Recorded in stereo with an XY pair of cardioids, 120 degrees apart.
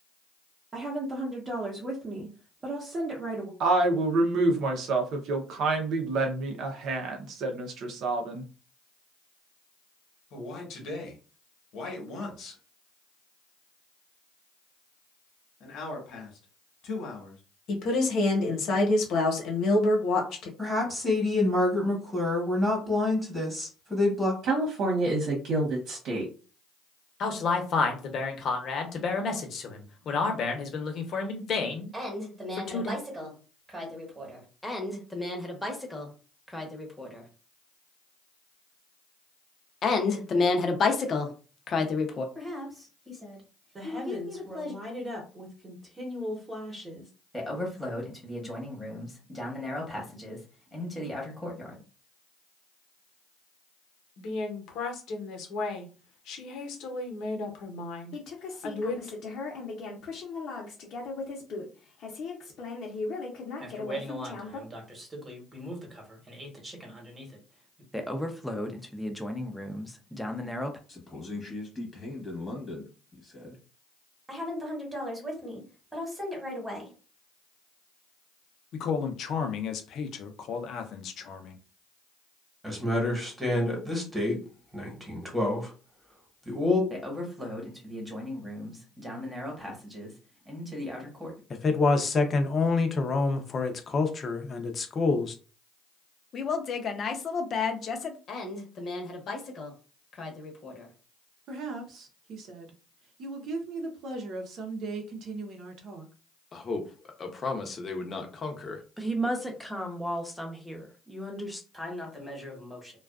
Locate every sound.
0.7 s a woman speaking: 30° right, 0.7 m
3.6 s a woman speaking: 65° right, 0.6 m
10.3 s a man speaking: 70° left, 1.1 m
15.6 s a man speaking: 65° left, 1.2 m
17.7 s a woman speaking: 65° left, 1.0 m
20.6 s a woman speaking: 5° right, 1.1 m
24.4 s a woman speaking: 70° right, 1.0 m
27.2 s a man speaking: 55° left, 0.8 m
31.9 s a woman speaking: 15° right, 1.2 m
34.6 s a woman speaking: straight ahead, 0.9 m
39.8 s a woman speaking: 40° left, 0.6 m
42.4 s a woman speaking: 15° right, 1.1 m
43.8 s a woman speaking: 25° right, 1.0 m
47.3 s a man speaking: 5° left, 1.0 m
54.2 s a woman speaking: 70° left, 0.9 m
58.1 s a woman speaking: 60° left, 0.7 m
63.6 s a man speaking: 25° right, 1.1 m
67.9 s a man speaking: straight ahead, 0.5 m
70.9 s a man speaking: 10° left, 1.0 m
74.3 s a woman speaking: 15° right, 1.2 m
78.7 s a man speaking: 60° left, 0.6 m
82.6 s a man speaking: 15° right, 1.2 m
86.9 s a man speaking: 15° right, 1.2 m
91.5 s a man speaking: 30° left, 0.6 m
96.3 s a woman speaking: 45° left, 0.6 m
98.3 s a woman speaking: 45° left, 0.9 m
101.5 s a woman speaking: 60° right, 0.7 m
106.5 s a man speaking: 30° left, 0.7 m
109.0 s a woman speaking: straight ahead, 0.7 m
111.7 s a man speaking: 10° right, 1.1 m